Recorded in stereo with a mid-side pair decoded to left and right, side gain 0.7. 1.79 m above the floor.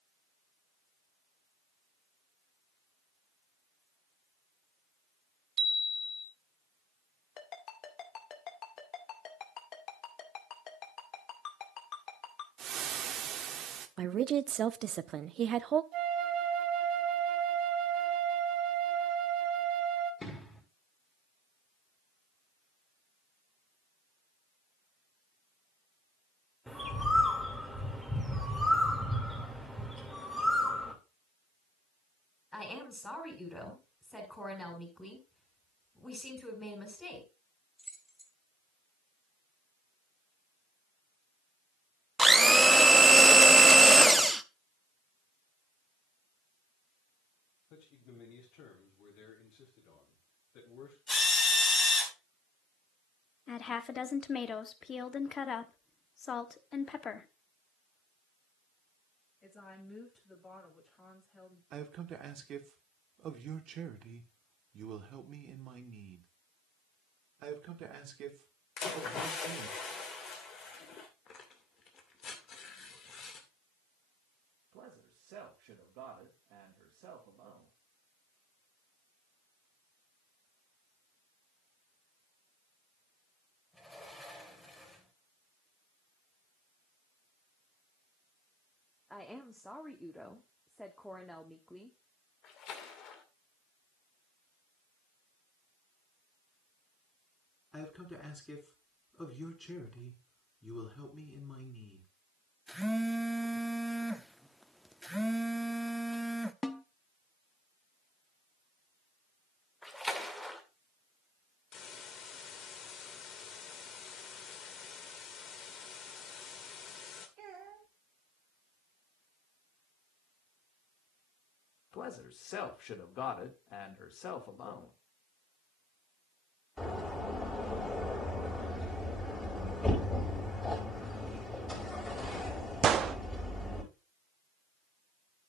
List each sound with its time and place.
5.6 s a chime: 35° right, 1.0 m
7.4 s a ringtone: 45° left, 2 m
12.6 s frying: 45° right, 1.1 m
14.0 s a woman speaking: 40° right, 0.7 m
15.9 s a flute: 55° right, 1.1 m
20.2 s an explosion: 25° left, 5 m
26.7 s a bird: straight ahead, 2.5 m
32.5 s a woman speaking: 15° left, 5.5 m
37.8 s keys jangling: 5° right, 4 m
42.2 s a blender: 15° right, 0.7 m
47.7 s a man speaking: 60° left, 4 m
51.1 s a drill: 25° left, 3 m
53.5 s a woman speaking: 35° left, 1.2 m
59.4 s a woman speaking: 25° left, 3.5 m
61.7 s a man speaking: 45° right, 1.6 m
67.4 s a man speaking: 60° right, 2 m
68.8 s a splash: 45° left, 4 m
71.3 s tearing paper: 40° left, 2.5 m
74.7 s a man speaking: 65° right, 3 m
83.7 s a sliding door: 10° left, 5 m
89.1 s a woman speaking: 5° left, 1.2 m
92.4 s a splash: 50° left, 2 m
97.7 s a man speaking: 15° left, 5.5 m
102.7 s a phone buzzing: straight ahead, 0.7 m
106.6 s a snare drum: 10° left, 0.7 m
109.8 s a splash: 5° left, 1.9 m
111.7 s a hiss: 45° left, 1.6 m
117.4 s a child speaking: 55° right, 2.5 m
121.9 s a man speaking: 55° left, 2 m
126.8 s a door slam: 15° left, 5 m
132.8 s a gunshot: 35° right, 0.6 m